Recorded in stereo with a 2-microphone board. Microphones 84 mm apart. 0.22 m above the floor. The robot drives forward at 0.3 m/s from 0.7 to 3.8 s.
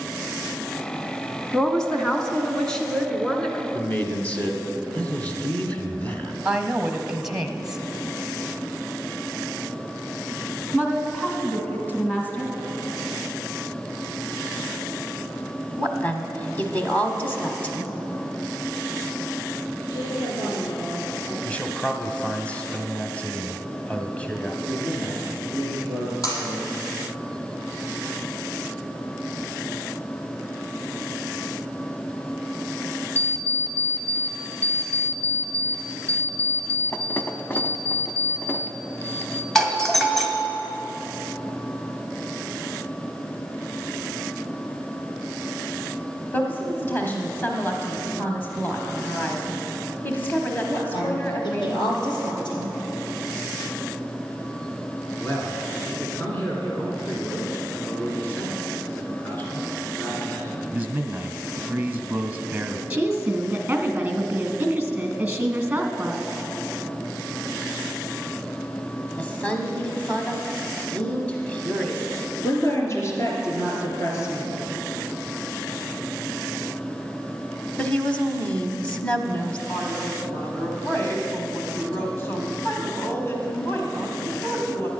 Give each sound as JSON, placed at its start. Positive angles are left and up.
{"t": 1.5, "sound": "a woman speaking", "side_deg": 10, "distance_m": 1.5}
{"t": 3.7, "sound": "a man speaking", "side_deg": 20, "distance_m": 1.4}
{"t": 6.5, "sound": "a woman speaking", "side_deg": -10, "distance_m": 1.1}
{"t": 10.7, "sound": "a woman speaking", "side_deg": 25, "distance_m": 2.0}
{"t": 15.8, "sound": "a woman speaking", "side_deg": 20, "distance_m": 1.3}
{"t": 19.9, "sound": "a woman speaking", "side_deg": 65, "distance_m": 3.5}
{"t": 21.4, "sound": "a man speaking", "side_deg": 20, "distance_m": 1.0}
{"t": 24.6, "sound": "a man speaking", "side_deg": 55, "distance_m": 3.0}
{"t": 26.2, "sound": "breaking glass", "side_deg": 45, "distance_m": 4.5}
{"t": 33.1, "sound": "an alarm clock", "side_deg": 30, "distance_m": 0.6}
{"t": 39.5, "sound": "a doorbell", "side_deg": 5, "distance_m": 1.4}
{"t": 46.3, "sound": "a woman speaking", "side_deg": 25, "distance_m": 1.2}
{"t": 50.7, "sound": "a woman speaking", "side_deg": 75, "distance_m": 4.5}
{"t": 55.2, "sound": "a man speaking", "side_deg": 25, "distance_m": 2.0}
{"t": 60.7, "sound": "a man speaking", "side_deg": -20, "distance_m": 1.0}
{"t": 62.9, "sound": "a woman speaking", "side_deg": -15, "distance_m": 2.0}
{"t": 69.2, "sound": "a woman speaking", "side_deg": 15, "distance_m": 1.1}
{"t": 72.4, "sound": "a woman speaking", "side_deg": 35, "distance_m": 3.0}
{"t": 77.8, "sound": "a woman speaking", "side_deg": 15, "distance_m": 1.0}
{"t": 79.7, "sound": "a woman speaking", "side_deg": 30, "distance_m": 1.7}